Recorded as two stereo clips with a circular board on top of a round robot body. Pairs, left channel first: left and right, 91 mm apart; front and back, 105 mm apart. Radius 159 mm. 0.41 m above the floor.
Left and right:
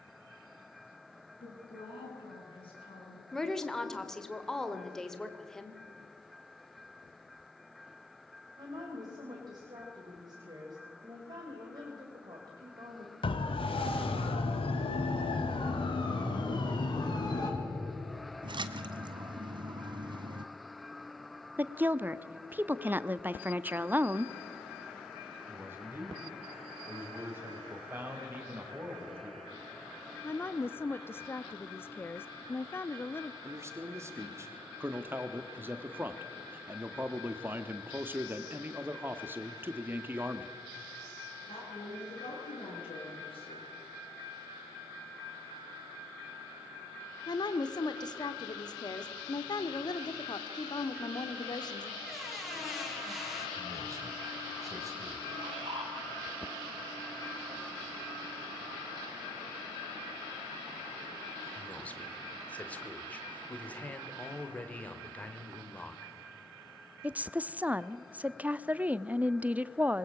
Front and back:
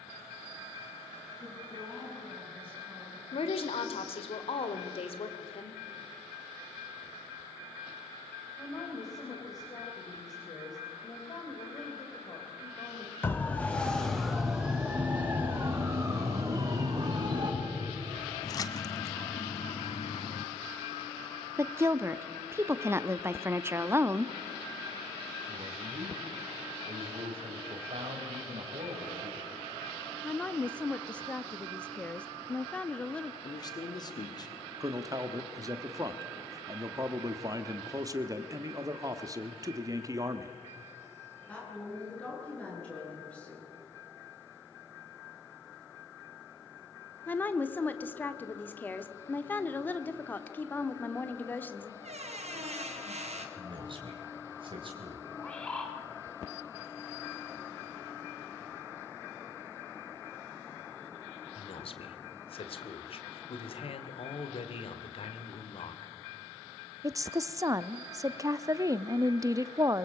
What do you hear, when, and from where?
1.4 s a woman speaking: 70° left, 8 m
3.3 s a woman speaking: 5° left, 2.5 m
8.6 s a woman speaking: 50° right, 3.5 m
13.2 s a siren: 70° left, 3 m; by 17.5 s 130° left, 4.5 m
18.4 s a splash: 55° right, 0.7 m
21.6 s a woman speaking: 140° right, 0.9 m
25.5 s a man speaking: 155° right, 4.5 m
30.2 s a woman speaking: 65° left, 0.7 m
33.4 s a man speaking: 40° right, 2 m
34.8 s a man speaking: 145° right, 1.2 m
41.5 s a woman speaking: 80° left, 8 m
47.3 s a woman speaking: 70° left, 1.6 m
52.0 s a squeak: straight behind, 2.5 m
53.6 s a man speaking: 145° right, 2.5 m
55.4 s a bird: 75° right, 5.5 m
61.5 s a man speaking: 15° left, 2 m
67.0 s a woman speaking: 150° right, 0.8 m